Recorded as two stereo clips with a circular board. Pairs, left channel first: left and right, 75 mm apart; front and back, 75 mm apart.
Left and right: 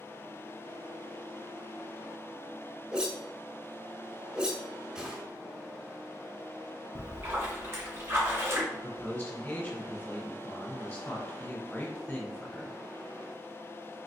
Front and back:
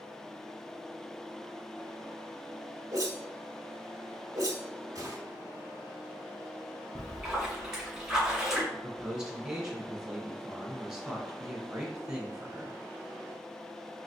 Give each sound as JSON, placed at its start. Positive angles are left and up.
{"t": 2.9, "sound": "a whoosh", "azimuth_deg": -165, "distance_m": 0.7}
{"t": 7.0, "sound": "a splash", "azimuth_deg": -100, "distance_m": 1.8}
{"t": 8.7, "sound": "a man speaking", "azimuth_deg": 115, "distance_m": 1.5}